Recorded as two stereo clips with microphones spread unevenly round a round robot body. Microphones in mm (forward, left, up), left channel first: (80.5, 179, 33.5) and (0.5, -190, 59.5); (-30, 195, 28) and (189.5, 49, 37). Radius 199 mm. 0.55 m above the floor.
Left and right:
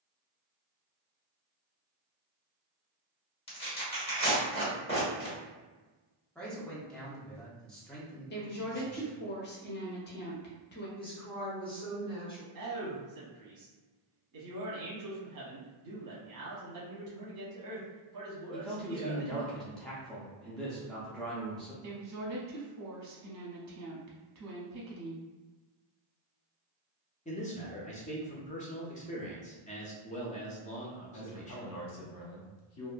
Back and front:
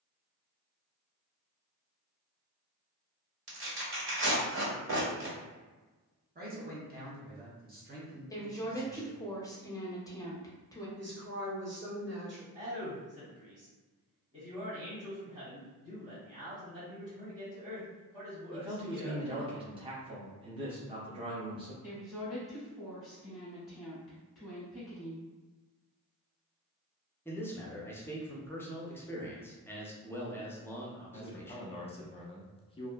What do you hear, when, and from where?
3.5 s tearing paper: 5° left, 1.4 m
6.3 s a man speaking: 5° right, 1.0 m
8.3 s a woman speaking: 85° left, 0.6 m
11.0 s a woman speaking: 5° left, 1.5 m
12.5 s a man speaking: 105° right, 0.9 m
18.5 s a man speaking: 5° left, 0.6 m
21.8 s a woman speaking: 125° right, 0.8 m
27.2 s a man speaking: 85° left, 0.6 m
31.1 s a man speaking: 90° left, 0.9 m